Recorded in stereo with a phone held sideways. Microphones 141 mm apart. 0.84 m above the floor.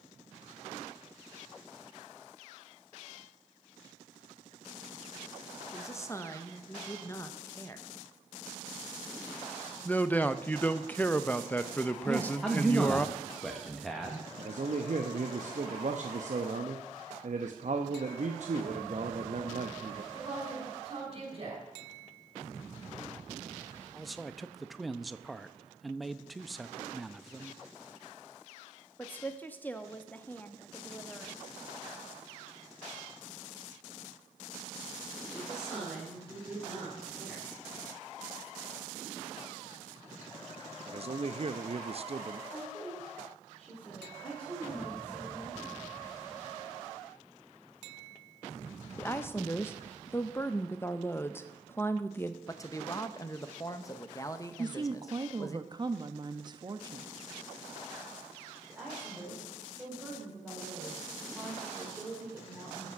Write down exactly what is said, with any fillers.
It was a sign that we did not care. No doubt you don't care about that for the present, yes, and you are... Question, Tad. I was only here that we understood the rush of the Soul Army, and it is probable that we too would have gone a long night. Told you, Jack. Also, I took the twins apart and made two separate men of them. But swifter still was the hand of the deliverer. It was a sign we did not care. It was only here that we understood them. The Icelanders, though burdened with our loads, climbed with the... But to be robbed under the forms of legality and business... You seemed quite overcome by my misfortune. The Icelanders, though burdened with our loads, climbed with the ability of mountain...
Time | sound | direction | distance
5.7 | a woman speaking | 20° left (ahead or behind) | 0.9 m
9.8 | a man speaking | 10° left (ahead or behind) | 0.5 m
12.1 | a man speaking | centre (ahead or behind) | 1.2 m
14.4 | a man speaking | 60° right (ahead or behind) | 0.8 m
20.1 | a woman speaking | 40° right (ahead or behind) | 6.5 m
23.9 | a man speaking | centre (ahead or behind) | 0.5 m
29.0 | a woman speaking | 10° left (ahead or behind) | 1.0 m
35.3 | a woman speaking | 5° right (ahead or behind) | 3 m
40.9 | a man speaking | 45° right (ahead or behind) | 0.6 m
42.5 | a woman speaking | 5° left (ahead or behind) | 3 m
49.0 | a woman speaking | 15° left (ahead or behind) | 0.5 m
52.5 | a man speaking | 25° left (ahead or behind) | 0.7 m
54.6 | a woman speaking | 30° right (ahead or behind) | 0.8 m
58.7 | a woman speaking | 10° right (ahead or behind) | 3.5 m